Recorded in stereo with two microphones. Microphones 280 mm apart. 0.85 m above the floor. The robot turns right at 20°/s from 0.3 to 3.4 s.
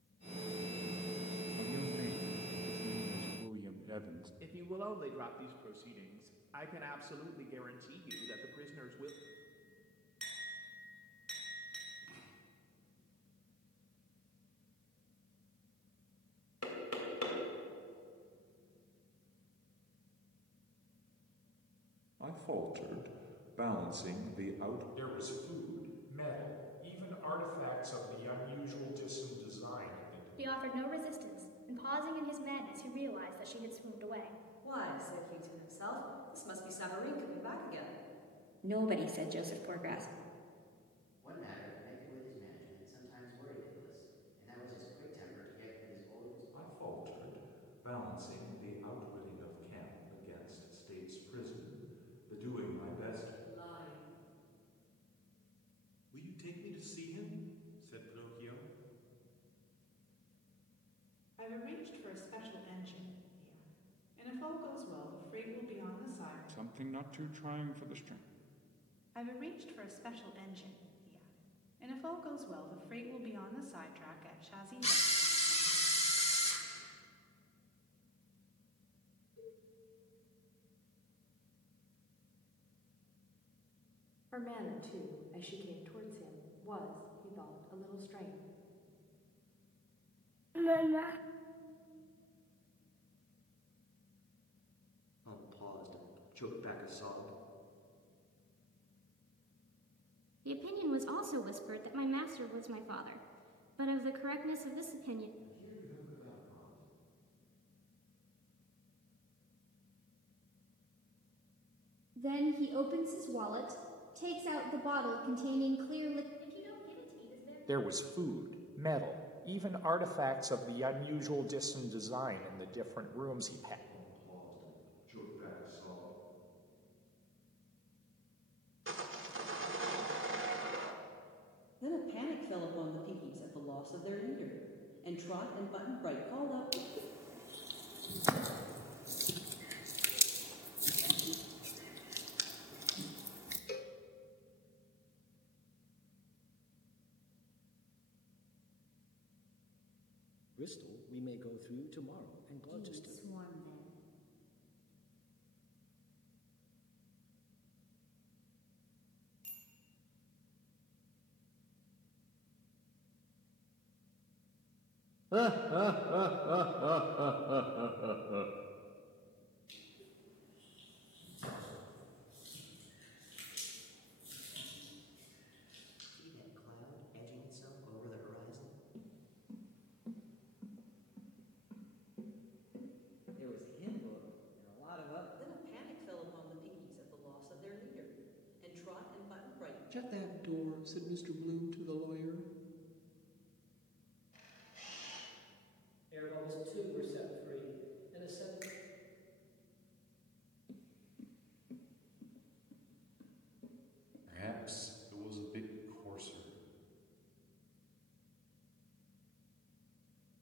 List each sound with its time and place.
1.6 s a man speaking: 55° right, 0.8 m; by 4.3 s 20° right, 0.8 m
4.4 s a woman speaking: 10° right (ahead or behind), 0.8 m
8.1 s a clink: centre (ahead or behind), 5 m
12.1 s writing: 60° left (ahead or behind), 6 m
16.6 s knocking: 70° left (ahead or behind), 3 m
22.2 s a man speaking: 40° right (ahead or behind), 1.1 m
25.0 s a man speaking: 75° left (ahead or behind), 3.5 m
30.4 s a woman speaking: 35° right (ahead or behind), 1.4 m
34.6 s a woman speaking: 70° left (ahead or behind), 3 m
38.6 s a woman speaking: 35° right (ahead or behind), 1.3 m
41.2 s a man speaking: 10° left (ahead or behind), 7 m
46.5 s a man speaking: 70° left (ahead or behind), 3 m
53.4 s a woman speaking: 20° left (ahead or behind), 2.5 m
56.1 s a man speaking: 60° left (ahead or behind), 2.5 m
61.4 s a woman speaking: 25° left (ahead or behind), 3 m
66.5 s a man speaking: 25° right (ahead or behind), 0.8 m
69.2 s a woman speaking: centre (ahead or behind), 2 m
74.8 s a camera shutter: 20° left (ahead or behind), 1.3 m
79.4 s a cowbell: 65° left (ahead or behind), 6.5 m
84.3 s a woman speaking: 5° left (ahead or behind), 2.5 m
90.5 s a child speaking: 5° right (ahead or behind), 0.5 m
95.2 s a man speaking: 75° left (ahead or behind), 1.9 m
100.5 s a woman speaking: 65° right (ahead or behind), 0.7 m
105.4 s a man speaking: 80° left, 4.5 m
112.2 s a woman speaking: 25° right (ahead or behind), 1.1 m
116.4 s a woman speaking: 40° left (ahead or behind), 4 m
117.7 s a man speaking: 15° right (ahead or behind), 0.7 m
123.9 s a man speaking: 45° left (ahead or behind), 6.5 m
128.9 s sawing: 45° right (ahead or behind), 1.1 m
131.8 s a woman speaking: 20° left (ahead or behind), 1.5 m
136.7 s crushing: 10° right (ahead or behind), 0.8 m
143.7 s a cowbell: 35° left (ahead or behind), 0.7 m
150.5 s a man speaking: 45° left (ahead or behind), 0.8 m
152.7 s a woman speaking: 60° left (ahead or behind), 0.9 m
159.4 s a bicycle bell: 25° right (ahead or behind), 2.5 m
165.3 s laughter: 15° right (ahead or behind), 0.8 m
169.7 s crushing: 45° left (ahead or behind), 6.5 m
176.1 s a man speaking: 70° left (ahead or behind), 2.5 m
178.9 s footsteps: 25° right (ahead or behind), 1.7 m; by 184.4 s 35° left (ahead or behind), 4 m
183.4 s a man speaking: 30° left (ahead or behind), 1.2 m
185.4 s a woman speaking: centre (ahead or behind), 3.5 m
189.9 s a woman speaking: 35° right (ahead or behind), 1.1 m
194.3 s a camera shutter: 30° left (ahead or behind), 2.5 m
196.1 s a man speaking: 45° left (ahead or behind), 5 m
198.6 s a finger snap: 45° left (ahead or behind), 3.5 m
200.7 s footsteps: 20° left (ahead or behind), 0.9 m; by 204.2 s 40° left (ahead or behind), 2.5 m
204.3 s a man speaking: 30° right (ahead or behind), 1.9 m